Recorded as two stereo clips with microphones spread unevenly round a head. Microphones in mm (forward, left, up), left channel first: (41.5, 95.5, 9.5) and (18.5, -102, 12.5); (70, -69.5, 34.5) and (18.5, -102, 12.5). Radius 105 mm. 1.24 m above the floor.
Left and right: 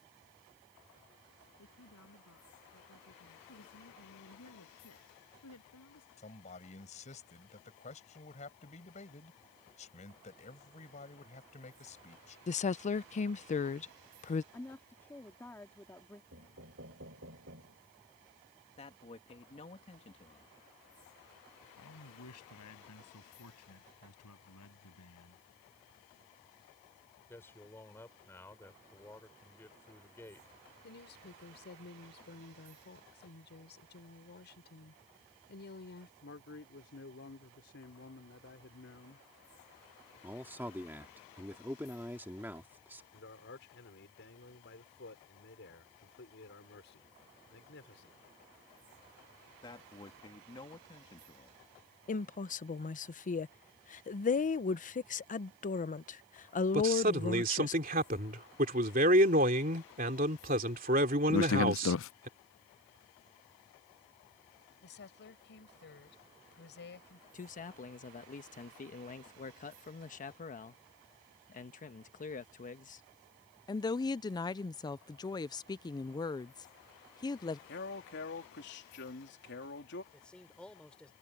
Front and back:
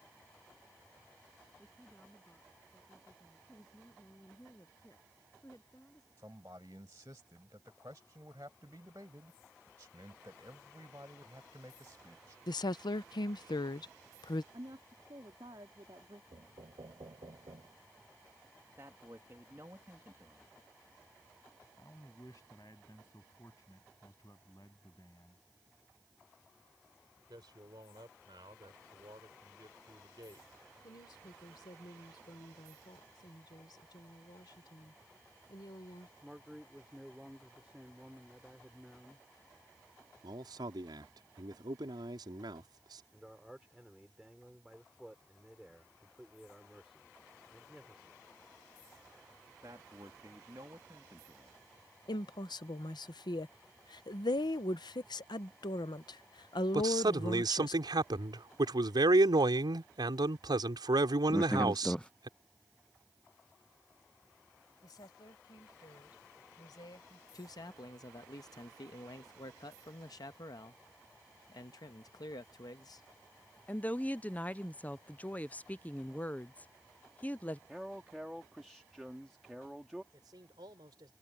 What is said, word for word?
Somebody insisted that the question would have to be debated, which meant that everybody would have to make a speech. The settler came third. Per Enough to pay the guards without breaking. That boy paid no attention to him. I wish that I had been so fortunate as to have led the band. Guess you'll own up now that the water can get through the gate. The newspaper said men was burned by senators of General Washington. And Ilya. Marguerite was no longer the same woman that I had known. All saw the act, and with open eyes and mouths. And our arch enemy dangling by the foot in midair, completely at our mercy. Magnificent. That boy paid no attention to him. Impossible, my Sophia. They would fix adornment. A but suddenly something happened, which was very annoying and unpleasant for everyone in the house. Stuff. The settler came third. Mosaic. Two saplings of at least ten feet in length were cut from the chaparral and trimmed clear of twigs. And though he had denied himself the joy of speaking in words, he had let Carol, Carol, Christians, Carol, joy. It seemed almost as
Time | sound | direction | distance
1.6 | a woman speaking | 110° left | ?
3.5 | a woman speaking | 105° left | ?
6.2 | a man speaking | 145° left | ?
12.5 | a woman speaking | 30° left | ?
14.5 | a woman speaking | 165° left | ?
16.3 | knocking | 135° right | ?
18.8 | a man speaking | 145° left | ?
21.8 | a man speaking | 100° left | ?
27.3 | a man speaking | 165° left | ?
30.8 | a woman speaking | 45° left | ?
36.2 | a man speaking | 125° left | ?
40.2 | a man speaking | straight behind | ?
43.1 | a man speaking | 125° left | ?
49.6 | a man speaking | 155° left | ?
52.1 | a woman speaking | 35° left | ?
56.7 | a man speaking | 150° right | ?
61.3 | a man speaking | 120° left | ?
64.8 | a woman speaking | 50° left | ?
67.3 | a man speaking | 30° left | ?
73.7 | a woman speaking | 115° left | ?
77.7 | a man speaking | 125° left | ?
80.1 | a man speaking | 170° left | ?